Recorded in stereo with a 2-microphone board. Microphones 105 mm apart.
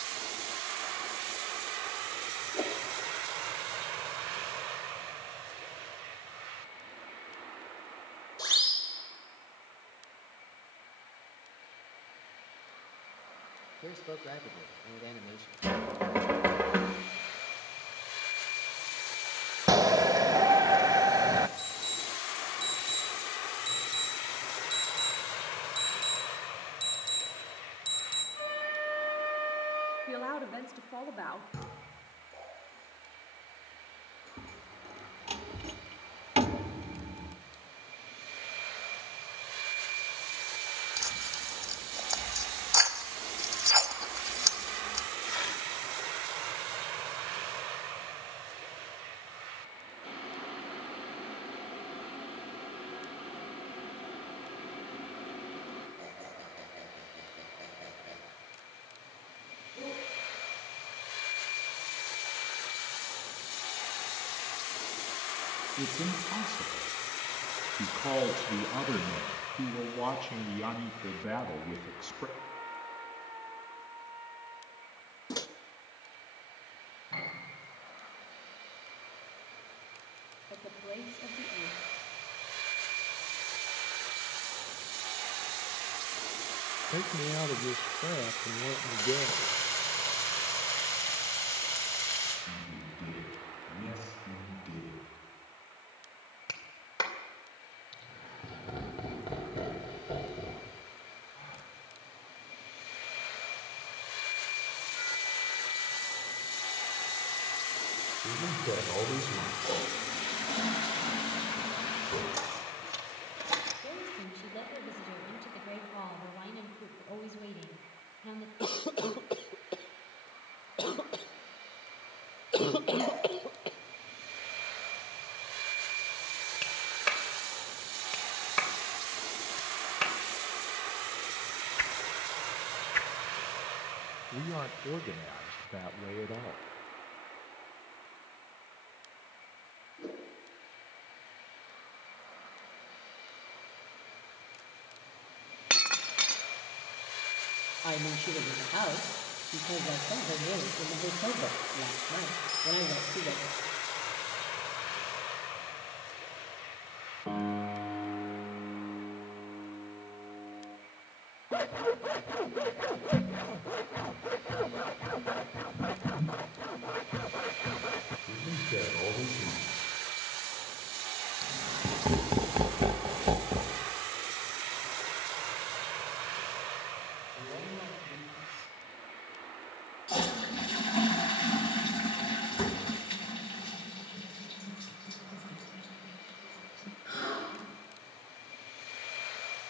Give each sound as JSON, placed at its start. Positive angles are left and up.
{"t": 2.5, "sound": "a whoosh", "side_deg": 40, "distance_m": 1.7}
{"t": 8.4, "sound": "a siren", "side_deg": 40, "distance_m": 6.0}
{"t": 13.8, "sound": "a man speaking", "side_deg": 35, "distance_m": 1.3}
{"t": 15.6, "sound": "knocking", "side_deg": -20, "distance_m": 0.9}
{"t": 19.7, "sound": "a shout", "side_deg": -35, "distance_m": 0.5}
{"t": 21.6, "sound": "an alarm", "side_deg": 50, "distance_m": 5.5}
{"t": 28.4, "sound": "a flute", "side_deg": 55, "distance_m": 8.0}
{"t": 30.1, "sound": "a woman speaking", "side_deg": 30, "distance_m": 1.6}
{"t": 31.5, "sound": "dishes clattering", "side_deg": 30, "distance_m": 6.5}
{"t": 34.4, "sound": "a door slam", "side_deg": -80, "distance_m": 1.0}
{"t": 41.0, "sound": "tearing paper", "side_deg": -30, "distance_m": 1.0}
{"t": 45.2, "sound": "tearing paper", "side_deg": 35, "distance_m": 1.7}
{"t": 50.0, "sound": "boiling", "side_deg": 65, "distance_m": 5.0}
{"t": 56.0, "sound": "a squeak", "side_deg": -15, "distance_m": 8.5}
{"t": 59.8, "sound": "a shout", "side_deg": 60, "distance_m": 9.0}
{"t": 65.8, "sound": "a man speaking", "side_deg": -5, "distance_m": 1.5}
{"t": 72.4, "sound": "a trumpet", "side_deg": -20, "distance_m": 4.0}
{"t": 75.3, "sound": "a microwave", "side_deg": 35, "distance_m": 0.6}
{"t": 77.1, "sound": "a piano", "side_deg": 40, "distance_m": 8.5}
{"t": 80.5, "sound": "a woman speaking", "side_deg": 65, "distance_m": 1.8}
{"t": 86.9, "sound": "a man speaking", "side_deg": 40, "distance_m": 0.5}
{"t": 89.0, "sound": "frying", "side_deg": 30, "distance_m": 5.0}
{"t": 92.5, "sound": "a man speaking", "side_deg": 75, "distance_m": 7.0}
{"t": 96.5, "sound": "a clap", "side_deg": 40, "distance_m": 2.5}
{"t": 97.9, "sound": "laughter", "side_deg": 60, "distance_m": 4.0}
{"t": 101.3, "sound": "a gasp", "side_deg": 80, "distance_m": 5.5}
{"t": 104.9, "sound": "a flute", "side_deg": 85, "distance_m": 1.8}
{"t": 108.2, "sound": "a man speaking", "side_deg": 55, "distance_m": 3.5}
{"t": 109.6, "sound": "a toilet flushing", "side_deg": 60, "distance_m": 3.0}
{"t": 112.3, "sound": "knocking", "side_deg": -30, "distance_m": 1.7}
{"t": 113.8, "sound": "a woman speaking", "side_deg": 80, "distance_m": 3.5}
{"t": 118.6, "sound": "a cough", "side_deg": 50, "distance_m": 0.6}
{"t": 123.0, "sound": "dripping", "side_deg": 70, "distance_m": 7.0}
{"t": 126.6, "sound": "a clap", "side_deg": 5, "distance_m": 3.5}
{"t": 131.8, "sound": "a whoosh", "side_deg": 25, "distance_m": 1.7}
{"t": 134.3, "sound": "a man speaking", "side_deg": 15, "distance_m": 0.7}
{"t": 140.0, "sound": "a whoosh", "side_deg": 40, "distance_m": 4.0}
{"t": 145.7, "sound": "breaking glass", "side_deg": -10, "distance_m": 0.6}
{"t": 147.8, "sound": "a woman speaking", "side_deg": 75, "distance_m": 1.8}
{"t": 152.5, "sound": "a bicycle bell", "side_deg": 35, "distance_m": 3.5}
{"t": 157.3, "sound": "a piano", "side_deg": -10, "distance_m": 2.0}
{"t": 161.5, "sound": "scissors", "side_deg": 20, "distance_m": 0.5}
{"t": 168.3, "sound": "a man speaking", "side_deg": 55, "distance_m": 4.0}
{"t": 171.4, "sound": "laughter", "side_deg": -55, "distance_m": 1.0}
{"t": 177.3, "sound": "a man speaking", "side_deg": -25, "distance_m": 3.5}
{"t": 180.1, "sound": "a toilet flushing", "side_deg": 60, "distance_m": 1.5}
{"t": 187.1, "sound": "a gasp", "side_deg": 40, "distance_m": 7.0}